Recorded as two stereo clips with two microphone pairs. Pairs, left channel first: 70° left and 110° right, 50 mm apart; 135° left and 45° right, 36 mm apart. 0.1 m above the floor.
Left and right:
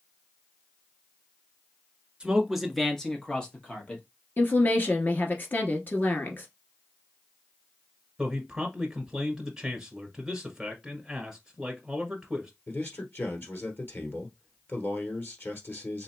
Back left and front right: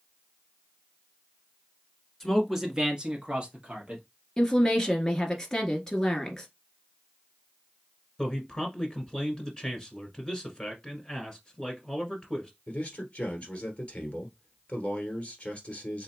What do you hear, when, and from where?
2.2 s a man speaking: 145° right, 1.1 m; by 4.0 s 5° left, 2.5 m
4.4 s a woman speaking: 65° left, 1.4 m
8.2 s a man speaking: 175° right, 1.1 m
12.7 s a man speaking: 90° left, 1.7 m